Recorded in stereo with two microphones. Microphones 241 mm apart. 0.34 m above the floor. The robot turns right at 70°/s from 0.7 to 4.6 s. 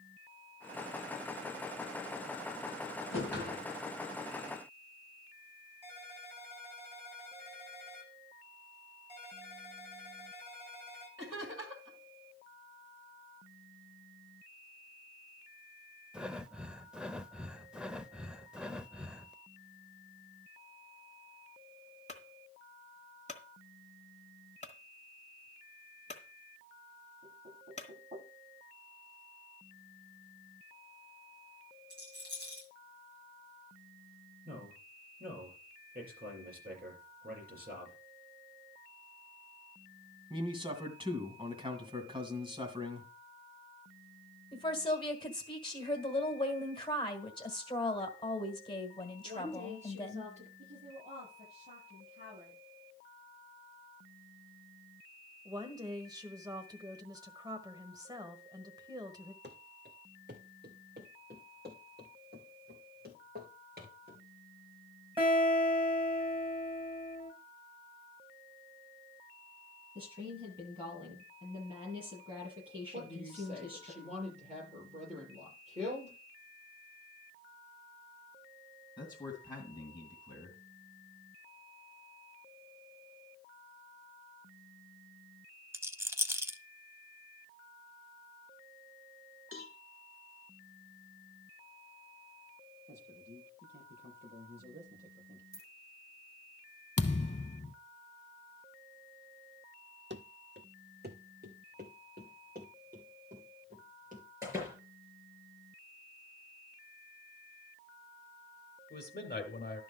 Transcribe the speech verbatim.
No, no, exclaimed Miss Baker, ready to sob. Mimi suffered too, on account of her cousin's suffering. Before Sylvia could speak, she heard the little wailing cry, which Estralla always gave when in trouble. One day she and then... resolved to, because they were all such shocking cowards. One day she resolved to go to Mister Cropper himself and appeal to his... The strain had been galling, and the madness of gratification consumed his strength. She wanted to have her brother-in-law killed? That's worth patenting, he declared. As for the Duke, he can't be comfortable in his arithmetic for thinking. It was midnight when I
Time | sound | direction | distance
3.1 | a whoosh | 110° left | 4 m
5.8 | a ringtone | 25° right (ahead or behind) | 7.5 m
11.2 | laughter | 55° right (ahead or behind) | 2.5 m
16.1 | breathing | 5° right (ahead or behind) | 0.5 m
22.1 | a clunk | 30° left (ahead or behind) | 1.2 m
27.2 | knocking | 25° right (ahead or behind) | 9 m
31.9 | a rattle | 20° right (ahead or behind) | 7 m
34.5 | a man speaking | 40° right (ahead or behind) | 6 m
40.3 | a man speaking | 20° right (ahead or behind) | 2.5 m
44.5 | a woman speaking | 20° left (ahead or behind) | 1.5 m
49.2 | a woman speaking | 30° right (ahead or behind) | 5 m
50.6 | a woman speaking | 25° right (ahead or behind) | 8 m
55.5 | a woman speaking | 15° right (ahead or behind) | 1.3 m
59.4 | running footsteps | 45° right (ahead or behind) | 1.4 m
65.2 | a guitar | 20° right (ahead or behind) | 6 m
70.0 | a woman speaking | 20° right (ahead or behind) | 7 m
72.9 | a woman speaking | 30° right (ahead or behind) | 6 m
79.0 | a man speaking | 10° left (ahead or behind) | 2.5 m
85.7 | a rattle | 10° right (ahead or behind) | 0.5 m
89.5 | a cowbell | 60° right (ahead or behind) | 1.2 m
92.9 | a man speaking | 45° right (ahead or behind) | 7.5 m
95.5 | keys jangling | 55° right (ahead or behind) | 1.5 m
97.0 | a thud | 30° left (ahead or behind) | 0.7 m
100.1 | running footsteps | 50° right (ahead or behind) | 0.7 m
104.4 | a door slam | 15° right (ahead or behind) | 5 m
108.9 | a man speaking | 40° left (ahead or behind) | 1.7 m